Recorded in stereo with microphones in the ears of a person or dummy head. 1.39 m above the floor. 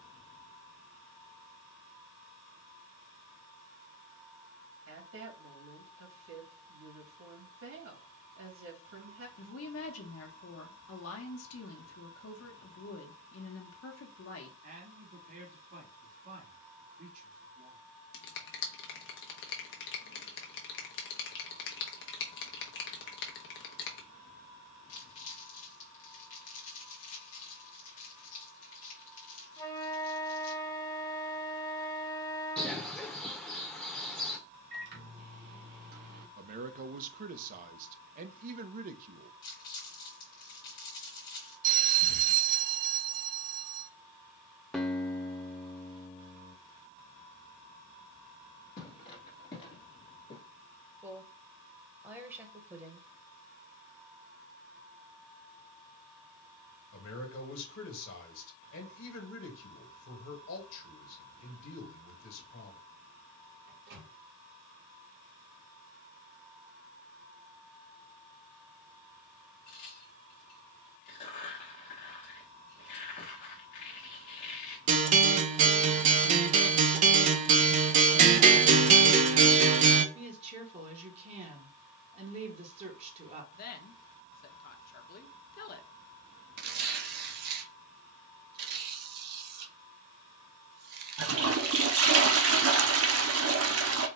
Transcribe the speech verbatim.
At that moment, a fifth uniform failed, as if from heaven. If we imagine, therefore, a lion stealing through a covert of wood in an imperfect light, and prepared to fight with fire the creatures of water. America was criticized and even ridiculed. Four. Irish apple pudding. America was criticized and even ridiculed for her altruism in dealing with this problem. Be as cheerful as you can, and leave the search to us. Then, said Tot sharply, tell it.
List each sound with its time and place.
4.9 s a woman speaking: 80° right, 2 m
9.4 s a woman speaking: 70° left (ahead or behind), 1.0 m
14.6 s a man speaking: 50° right (ahead or behind), 3 m
18.1 s a finger snap: 60° left (ahead or behind), 0.8 m
24.9 s crumpling: 40° left (ahead or behind), 0.9 m
29.6 s a flute: 20° left (ahead or behind), 1.1 m
32.6 s a bird: 5° left (ahead or behind), 0.6 m
34.7 s a microwave: 60° right (ahead or behind), 1.2 m
36.4 s a man speaking: 45° right (ahead or behind), 0.6 m
39.4 s crumpling: 20° left (ahead or behind), 1.2 m
41.6 s a bell: 50° right (ahead or behind), 0.7 m
44.7 s a guitar: centre (ahead or behind), 0.5 m
48.8 s footsteps: 20° left (ahead or behind), 1.4 m; by 50.5 s 25° left (ahead or behind), 1.6 m
51.0 s a woman speaking: 10° right (ahead or behind), 1.1 m
56.9 s a man speaking: 70° left (ahead or behind), 1.5 m
63.7 s a microwave: 80° right, 2 m
69.7 s a crack: 35° left (ahead or behind), 0.9 m
74.9 s a guitar: 45° right (ahead or behind), 0.6 m
80.2 s a woman speaking: 35° right (ahead or behind), 1.2 m
83.5 s a woman speaking: 55° left (ahead or behind), 0.9 m
86.6 s tearing paper: 60° right (ahead or behind), 0.8 m
91.2 s a toilet flushing: 75° right (ahead or behind), 0.6 m